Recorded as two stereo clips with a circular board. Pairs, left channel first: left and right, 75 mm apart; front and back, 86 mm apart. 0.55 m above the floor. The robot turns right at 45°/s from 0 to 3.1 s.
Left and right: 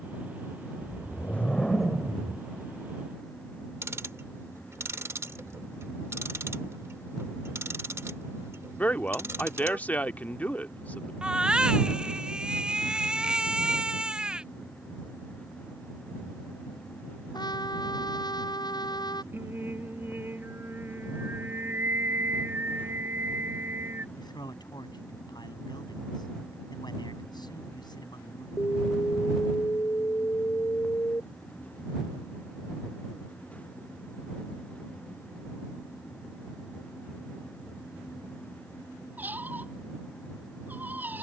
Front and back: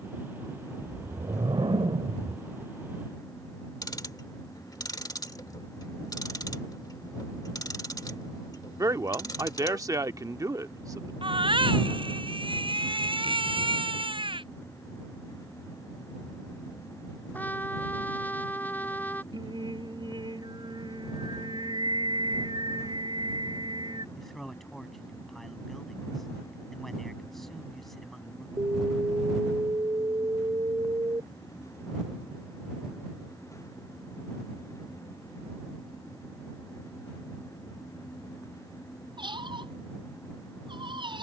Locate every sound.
0.8 s a whoosh: 130° left; by 2.4 s 160° right
3.8 s ticking: 40° right
8.8 s a man speaking: 150° left
11.2 s a baby crying: 170° right
17.3 s a trumpet: 70° left
19.3 s singing: 150° right
24.1 s a man speaking: 85° left
28.6 s an alarm: 140° left
39.2 s a squeak: 155° right